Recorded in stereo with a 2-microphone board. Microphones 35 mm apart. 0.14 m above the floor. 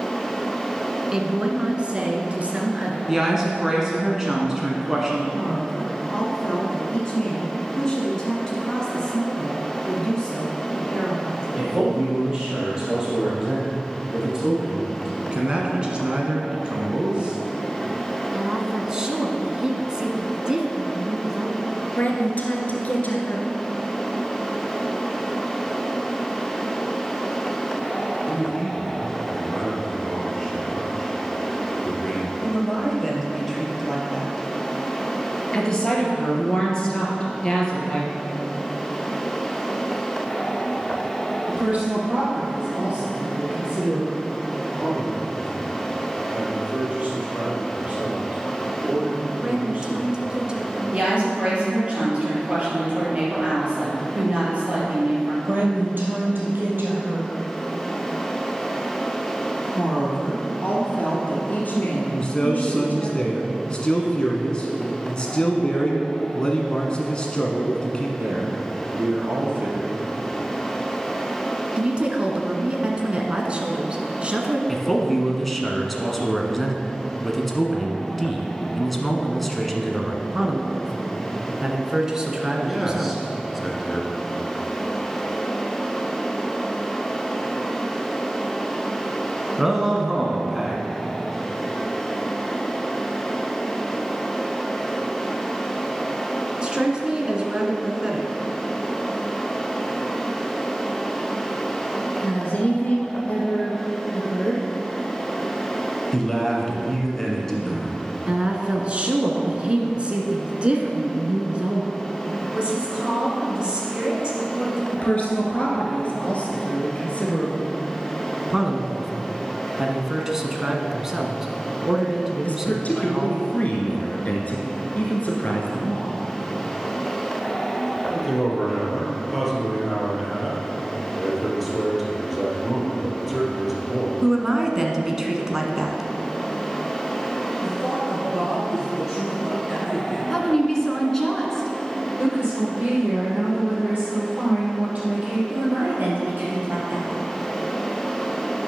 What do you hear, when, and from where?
1.1 s a woman speaking: 20° right (ahead or behind), 1.3 m; by 3.0 s 45° right (ahead or behind), 1.9 m
3.1 s a woman speaking: 10° right (ahead or behind), 1.2 m
5.3 s a woman speaking: 20° left (ahead or behind), 1.5 m
11.6 s a man speaking: 20° right (ahead or behind), 3.5 m
15.2 s a man speaking: 30° right (ahead or behind), 1.4 m
18.3 s a woman speaking: 20° right (ahead or behind), 1.1 m
22.0 s a woman speaking: 45° left (ahead or behind), 1.7 m
28.3 s a man speaking: 10° left (ahead or behind), 2.5 m
32.4 s a woman speaking: 5° right (ahead or behind), 3 m
35.5 s a woman speaking: 15° left (ahead or behind), 2.5 m
41.5 s a woman speaking: 40° right (ahead or behind), 2.5 m
44.8 s a man speaking: 40° right (ahead or behind), 3.5 m
49.4 s a woman speaking: 25° right (ahead or behind), 1.4 m
50.9 s a woman speaking: 35° right (ahead or behind), 3.5 m
55.5 s a woman speaking: 60° right (ahead or behind), 3 m
59.8 s a woman speaking: 50° left (ahead or behind), 2.5 m
62.1 s a man speaking: 25° left (ahead or behind), 1.1 m
68.2 s a man speaking: 65° right (ahead or behind), 2.5 m
71.8 s a woman speaking: 30° right (ahead or behind), 1.1 m
74.7 s a man speaking: centre (ahead or behind), 1.3 m
80.3 s a man speaking: 20° right (ahead or behind), 1.3 m
82.6 s a man speaking: centre (ahead or behind), 1.7 m
89.6 s a man speaking: 10° right (ahead or behind), 1.3 m
96.6 s a woman speaking: 25° right (ahead or behind), 1.5 m
102.2 s a woman speaking: 35° left (ahead or behind), 2.5 m
106.1 s a man speaking: 15° left (ahead or behind), 1.8 m
108.3 s a woman speaking: 35° right (ahead or behind), 1.4 m
112.5 s a woman speaking: 30° right (ahead or behind), 2.5 m
114.9 s a woman speaking: 40° left (ahead or behind), 2 m
118.5 s a man speaking: 15° right (ahead or behind), 1.0 m
122.4 s a man speaking: 40° left (ahead or behind), 1.6 m
128.1 s a man speaking: centre (ahead or behind), 2.5 m
134.2 s a woman speaking: 15° right (ahead or behind), 1.0 m
137.6 s a man speaking: 5° right (ahead or behind), 3 m
140.3 s a woman speaking: 15° left (ahead or behind), 1.7 m
142.2 s a woman speaking: 45° right (ahead or behind), 4 m
145.5 s a woman speaking: 60° right (ahead or behind), 3.5 m